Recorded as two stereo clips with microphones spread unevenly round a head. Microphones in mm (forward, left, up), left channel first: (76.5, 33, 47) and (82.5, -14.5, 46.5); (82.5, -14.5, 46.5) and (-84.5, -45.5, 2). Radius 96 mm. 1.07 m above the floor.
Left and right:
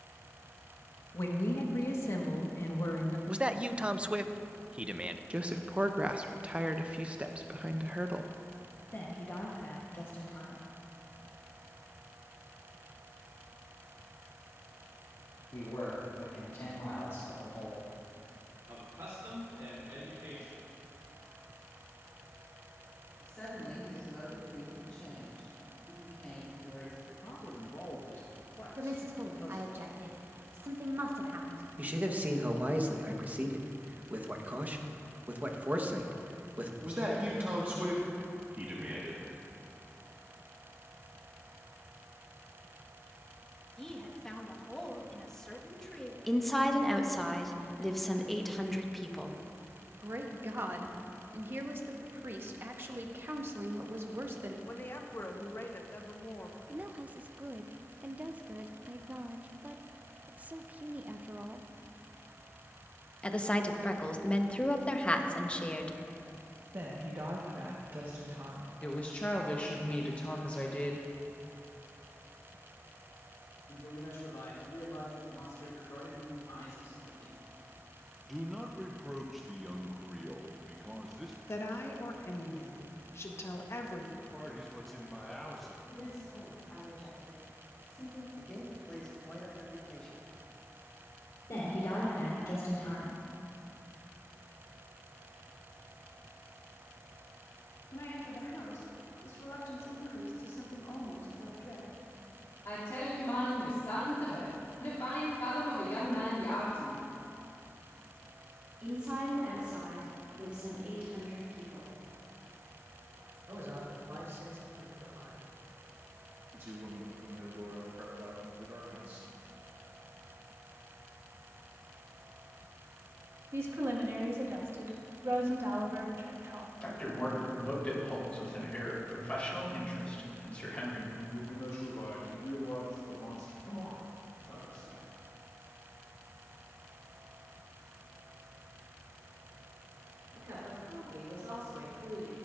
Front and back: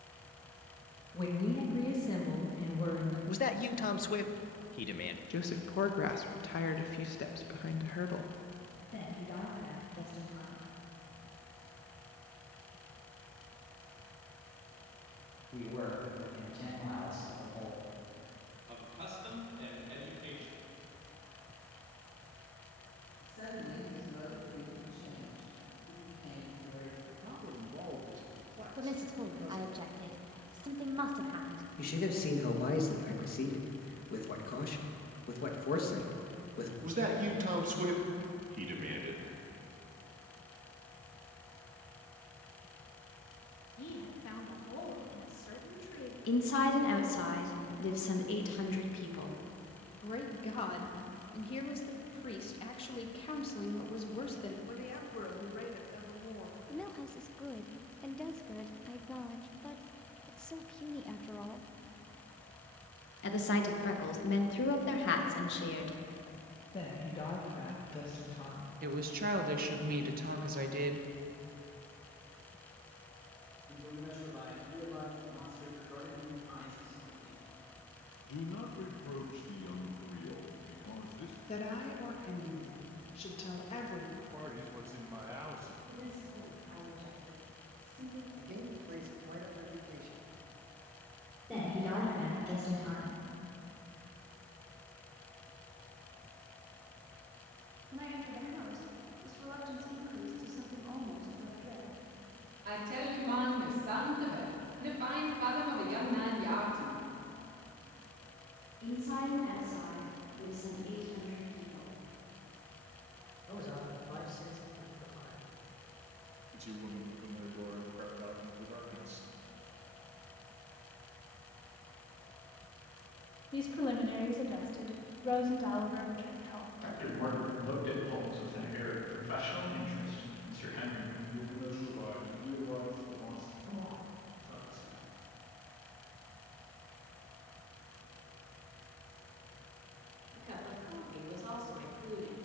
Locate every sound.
1.1 s a woman speaking: 85° left, 1.5 m
3.3 s a man speaking: 25° right, 0.6 m
5.3 s a woman speaking: 15° right, 0.6 m
8.9 s a woman speaking: 55° left, 1.2 m
15.5 s a man speaking: 75° left, 2.5 m
18.7 s a man speaking: 115° right, 3 m
23.2 s a woman speaking: 25° left, 2.5 m
27.1 s a man speaking: 150° left, 1.4 m
28.8 s a woman speaking: 115° right, 1.1 m
31.8 s a man speaking: 30° right, 1.3 m
36.8 s a man speaking: 140° right, 1.5 m
43.8 s a woman speaking: 20° left, 1.6 m
46.3 s a woman speaking: 10° left, 1.3 m
50.0 s a woman speaking: 50° right, 1.3 m
54.7 s a woman speaking: 60° left, 1.2 m
56.7 s a woman speaking: 95° right, 0.6 m
63.2 s a woman speaking: 35° left, 1.1 m
66.7 s a woman speaking: 50° right, 1.3 m
68.8 s a woman speaking: 165° left, 0.8 m
73.7 s a man speaking: 105° left, 3 m
78.2 s a man speaking: 5° left, 0.8 m
81.5 s a woman speaking: 75° left, 1.3 m
84.2 s a man speaking: straight behind, 0.8 m
85.9 s a woman speaking: 160° left, 2.5 m
88.4 s a man speaking: 170° left, 1.5 m
91.5 s a woman speaking: 105° left, 3.5 m
97.9 s a woman speaking: 125° left, 2 m
102.7 s a woman speaking: 150° left, 2.5 m
108.8 s a woman speaking: 20° right, 2.5 m
113.5 s a man speaking: 60° right, 4 m
116.5 s a man speaking: 130° right, 1.6 m
123.5 s a woman speaking: 55° right, 1.8 m
126.8 s a man speaking: 35° left, 4 m
131.2 s a man speaking: 80° left, 1.3 m
133.6 s a man speaking: 150° left, 4 m
140.3 s a woman speaking: 120° right, 4 m